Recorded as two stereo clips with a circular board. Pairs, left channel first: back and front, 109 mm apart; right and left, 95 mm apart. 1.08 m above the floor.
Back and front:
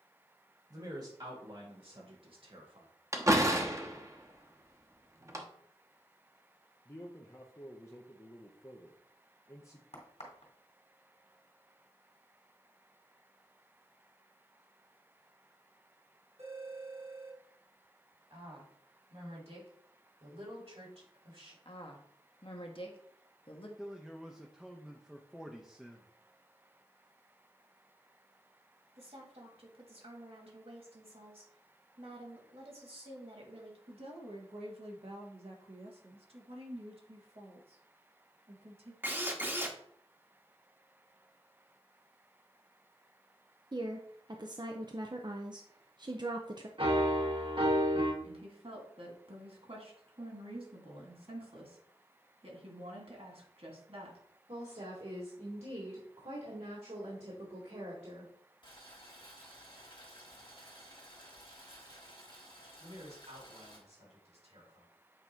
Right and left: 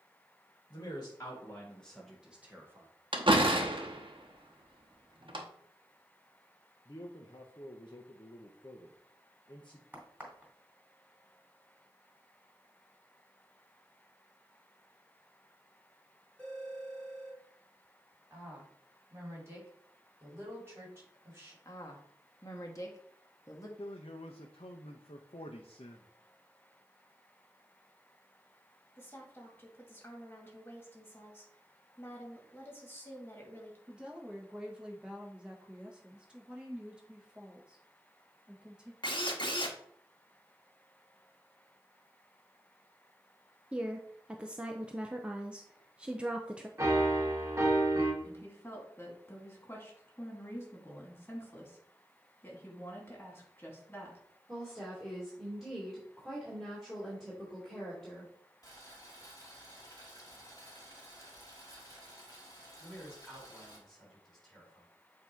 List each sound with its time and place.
0.7 s a man speaking: 45° right, 1.5 m; by 2.9 s 30° left, 1.4 m
3.1 s a door slam: 60° left, 0.9 m
6.8 s a man speaking: 120° right, 0.6 m
9.9 s a crack: 165° left, 2 m
16.4 s a phone ringing: 10° right, 3 m
18.3 s a woman speaking: 25° left, 3 m
21.6 s a woman speaking: 145° right, 1.3 m
23.8 s a man speaking: 90° right, 0.6 m
29.0 s a woman speaking: 20° right, 2 m
33.9 s a woman speaking: 10° left, 1.5 m
39.0 s a drill: 70° right, 0.9 m
43.7 s a woman speaking: 15° left, 0.6 m
46.8 s a piano: 30° left, 1.2 m
48.2 s a woman speaking: 25° right, 2 m
54.5 s a woman speaking: straight ahead, 2.5 m
58.6 s boiling: 140° right, 1.9 m
62.8 s a man speaking: straight ahead, 4 m